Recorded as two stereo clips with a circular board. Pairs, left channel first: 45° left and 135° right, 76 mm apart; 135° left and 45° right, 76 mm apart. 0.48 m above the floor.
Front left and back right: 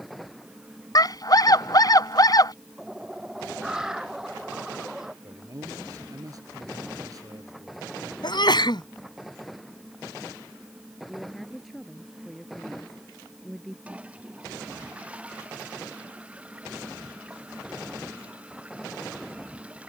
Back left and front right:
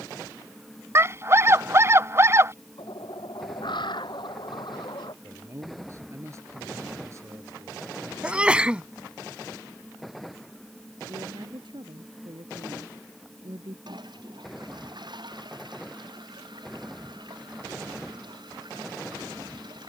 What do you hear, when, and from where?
0.9 s a scream: 10° left
2.8 s a bird: 140° left
5.2 s a man speaking: 95° right
8.2 s a sneeze: 30° left
11.1 s a woman speaking: 45° right
13.9 s a toilet flushing: 60° right